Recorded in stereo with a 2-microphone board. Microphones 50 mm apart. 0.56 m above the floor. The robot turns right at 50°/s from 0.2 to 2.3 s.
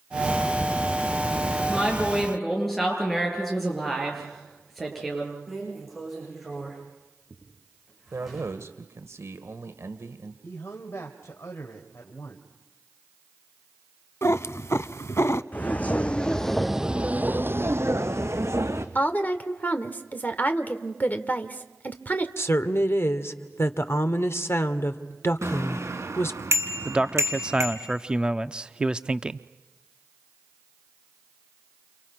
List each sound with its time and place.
1.6 s a woman speaking: 35° right, 9.5 m; by 5.3 s straight ahead, 9.5 m
5.5 s a drawer: centre (ahead or behind), 10 m
8.1 s a man speaking: 65° right (ahead or behind), 1.8 m
10.4 s a man speaking: 70° left (ahead or behind), 2.5 m
14.2 s a cat meowing: 65° left (ahead or behind), 0.7 m
15.5 s footsteps: 30° left (ahead or behind), 1.7 m; by 18.9 s 75° right (ahead or behind), 2 m
18.9 s a woman speaking: 35° left (ahead or behind), 1.8 m
22.4 s a woman speaking: 60° left (ahead or behind), 1.6 m
25.4 s a bicycle bell: 75° right (ahead or behind), 3.5 m
26.9 s a man speaking: 15° right (ahead or behind), 0.6 m